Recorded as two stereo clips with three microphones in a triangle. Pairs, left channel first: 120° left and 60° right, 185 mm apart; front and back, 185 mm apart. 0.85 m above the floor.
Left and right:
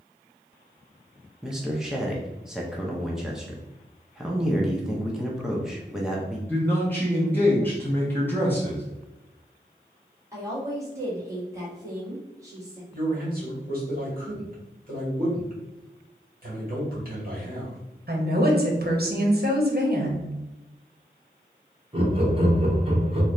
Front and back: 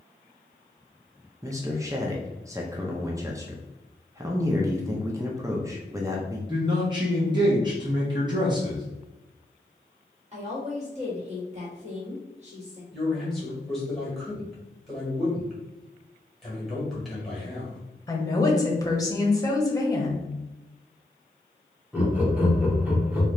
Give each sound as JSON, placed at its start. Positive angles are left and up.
{"t": 1.4, "sound": "a man speaking", "azimuth_deg": -140, "distance_m": 0.6}
{"t": 6.5, "sound": "a man speaking", "azimuth_deg": -175, "distance_m": 0.9}
{"t": 10.3, "sound": "a woman speaking", "azimuth_deg": -130, "distance_m": 1.8}
{"t": 12.9, "sound": "a man speaking", "azimuth_deg": -90, "distance_m": 1.9}
{"t": 18.1, "sound": "a woman speaking", "azimuth_deg": -70, "distance_m": 1.0}
{"t": 21.9, "sound": "laughter", "azimuth_deg": -100, "distance_m": 1.1}